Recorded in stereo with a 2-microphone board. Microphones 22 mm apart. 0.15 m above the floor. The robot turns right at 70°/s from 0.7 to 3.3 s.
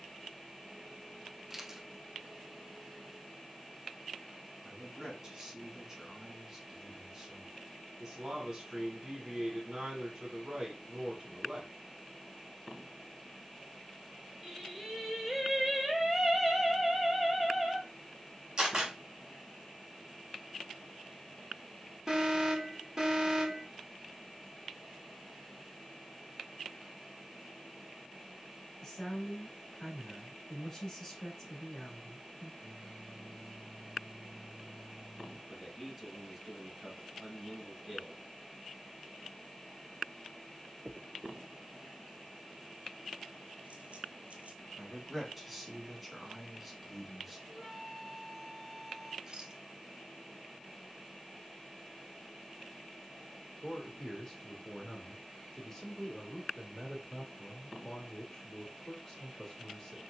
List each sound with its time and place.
1.5 s a camera shutter: 10° right (ahead or behind), 0.6 m; by 1.9 s 30° right (ahead or behind), 0.6 m
4.6 s a man speaking: 10° right (ahead or behind), 1.8 m
8.0 s a man speaking: 20° right (ahead or behind), 1.4 m
14.4 s singing: centre (ahead or behind), 1.1 m
18.6 s a camera shutter: 30° right (ahead or behind), 2.5 m
22.1 s an alarm: 25° right (ahead or behind), 1.6 m
28.8 s a man speaking: 25° left (ahead or behind), 1.4 m
32.6 s a microwave: 25° right (ahead or behind), 1.9 m
35.5 s a man speaking: 10° right (ahead or behind), 1.1 m
40.9 s a dropped coin: 80° right, 0.6 m
44.8 s a man speaking: 5° right (ahead or behind), 1.1 m
47.5 s a flute: 10° left (ahead or behind), 0.5 m
49.3 s a rattle: 40° right (ahead or behind), 0.7 m
53.6 s a man speaking: 5° left (ahead or behind), 1.4 m